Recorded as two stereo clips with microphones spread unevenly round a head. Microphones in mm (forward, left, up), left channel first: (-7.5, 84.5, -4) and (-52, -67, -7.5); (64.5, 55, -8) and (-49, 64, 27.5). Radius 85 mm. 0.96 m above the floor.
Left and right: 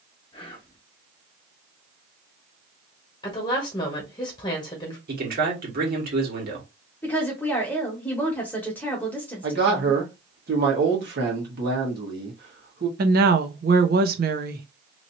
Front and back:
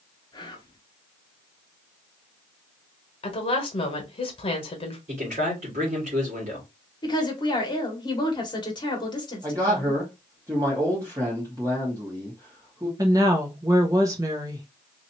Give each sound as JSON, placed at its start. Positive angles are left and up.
{"t": 0.3, "sound": "whispering", "azimuth_deg": 15, "distance_m": 1.1}
{"t": 3.2, "sound": "a woman speaking", "azimuth_deg": 5, "distance_m": 1.3}
{"t": 5.1, "sound": "a man speaking", "azimuth_deg": -130, "distance_m": 1.8}
{"t": 7.0, "sound": "a woman speaking", "azimuth_deg": -5, "distance_m": 1.2}
{"t": 9.4, "sound": "a man speaking", "azimuth_deg": -110, "distance_m": 1.5}
{"t": 13.0, "sound": "a woman speaking", "azimuth_deg": -110, "distance_m": 0.7}